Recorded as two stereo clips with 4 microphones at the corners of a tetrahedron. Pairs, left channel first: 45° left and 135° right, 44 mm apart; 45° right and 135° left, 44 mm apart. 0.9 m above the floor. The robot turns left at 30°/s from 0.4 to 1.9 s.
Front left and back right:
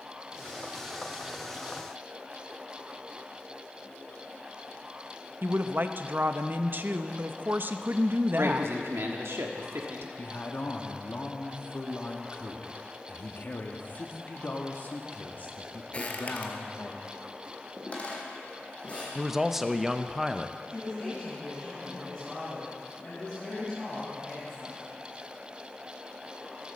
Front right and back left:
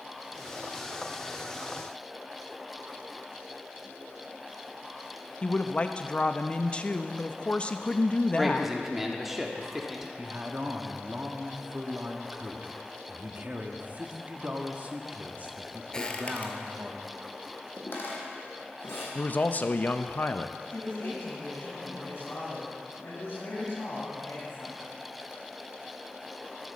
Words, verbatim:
He would have liked to draw them in too, but of course he couldn't do that. Gray was in command of a ship of fifty. He had on a long fur-lined coat, and he carried a fifty dollar suitcase that he put down on. There was also a young pilot.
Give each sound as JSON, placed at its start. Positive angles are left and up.
{"t": 5.4, "sound": "a woman speaking", "azimuth_deg": -105, "distance_m": 0.6}
{"t": 8.4, "sound": "a man speaking", "azimuth_deg": -140, "distance_m": 1.5}
{"t": 10.2, "sound": "a man speaking", "azimuth_deg": 90, "distance_m": 1.3}
{"t": 15.9, "sound": "footsteps", "azimuth_deg": 20, "distance_m": 1.0}
{"t": 19.1, "sound": "a man speaking", "azimuth_deg": -55, "distance_m": 0.6}
{"t": 20.7, "sound": "a woman speaking", "azimuth_deg": -30, "distance_m": 6.0}